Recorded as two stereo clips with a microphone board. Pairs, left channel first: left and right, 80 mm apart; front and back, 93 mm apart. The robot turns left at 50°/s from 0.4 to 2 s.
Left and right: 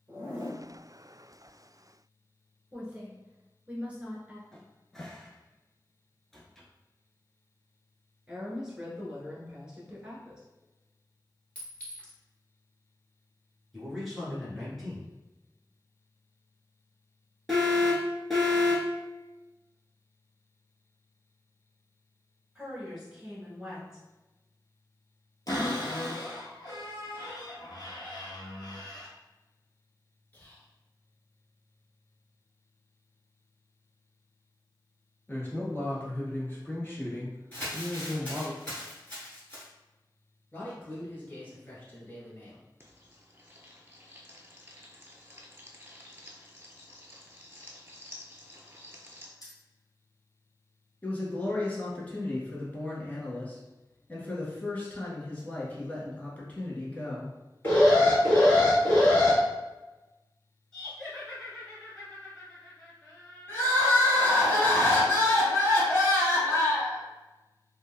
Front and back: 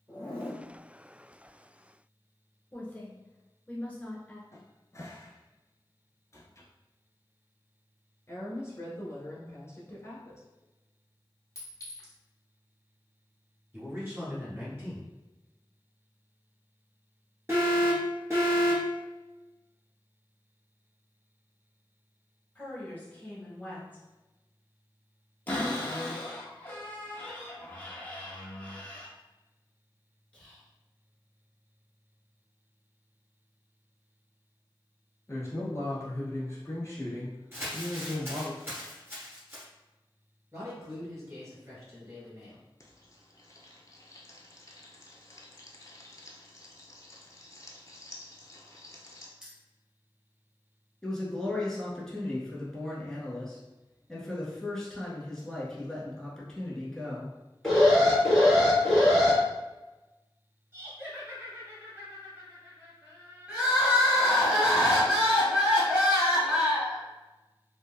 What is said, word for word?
Poor thing, we must not act. Aramis read the letter and passed it to Athos. You will reach London at nineteen. Couriers came and went. There is no law prohibiting spring shooting, and there is no law. Roddy glued his gaze afresh to the Daily Mail. It was a glorious opportunity for the born analyst, and for the first time in his life he let an opportunity go.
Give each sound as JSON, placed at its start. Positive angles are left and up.
{"t": 0.1, "sound": "a zipper", "azimuth_deg": -70, "distance_m": 1.5}
{"t": 2.7, "sound": "a woman speaking", "azimuth_deg": -50, "distance_m": 1.1}
{"t": 4.5, "sound": "a cupboard door", "azimuth_deg": 10, "distance_m": 0.7}
{"t": 8.3, "sound": "a woman speaking", "azimuth_deg": -20, "distance_m": 1.2}
{"t": 11.6, "sound": "a clink", "azimuth_deg": 25, "distance_m": 1.4}
{"t": 13.7, "sound": "a man speaking", "azimuth_deg": -175, "distance_m": 1.5}
{"t": 17.5, "sound": "an alarm", "azimuth_deg": 180, "distance_m": 1.4}
{"t": 22.6, "sound": "a woman speaking", "azimuth_deg": -20, "distance_m": 1.5}
{"t": 25.5, "sound": "a cupboard door", "azimuth_deg": 65, "distance_m": 1.1}
{"t": 30.3, "sound": "whispering", "azimuth_deg": 65, "distance_m": 1.2}
{"t": 35.3, "sound": "a man speaking", "azimuth_deg": 40, "distance_m": 1.6}
{"t": 37.5, "sound": "crumpling", "azimuth_deg": 145, "distance_m": 1.8}
{"t": 40.5, "sound": "a man speaking", "azimuth_deg": 145, "distance_m": 2.0}
{"t": 42.8, "sound": "frying", "azimuth_deg": -35, "distance_m": 0.6}
{"t": 49.4, "sound": "keys jangling", "azimuth_deg": 95, "distance_m": 1.4}
{"t": 51.0, "sound": "a man speaking", "azimuth_deg": 75, "distance_m": 1.1}
{"t": 57.6, "sound": "an alarm", "azimuth_deg": 80, "distance_m": 1.9}
{"t": 60.7, "sound": "laughter", "azimuth_deg": 160, "distance_m": 1.8}
{"t": 63.5, "sound": "crying", "azimuth_deg": 110, "distance_m": 1.9}